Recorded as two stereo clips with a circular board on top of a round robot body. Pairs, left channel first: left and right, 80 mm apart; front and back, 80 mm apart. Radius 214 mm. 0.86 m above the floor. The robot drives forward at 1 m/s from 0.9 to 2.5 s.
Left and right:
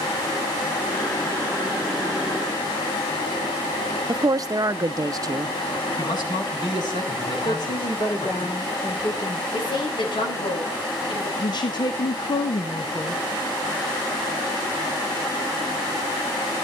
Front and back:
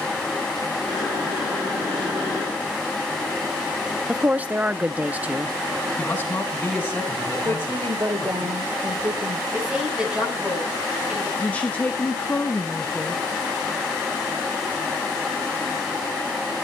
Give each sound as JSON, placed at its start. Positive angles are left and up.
{"t": 4.1, "sound": "a woman speaking", "azimuth_deg": -115, "distance_m": 0.6}
{"t": 6.0, "sound": "a man speaking", "azimuth_deg": 65, "distance_m": 8.0}
{"t": 7.5, "sound": "a woman speaking", "azimuth_deg": 130, "distance_m": 3.5}
{"t": 9.5, "sound": "a woman speaking", "azimuth_deg": 100, "distance_m": 9.5}
{"t": 11.4, "sound": "a woman speaking", "azimuth_deg": 70, "distance_m": 1.5}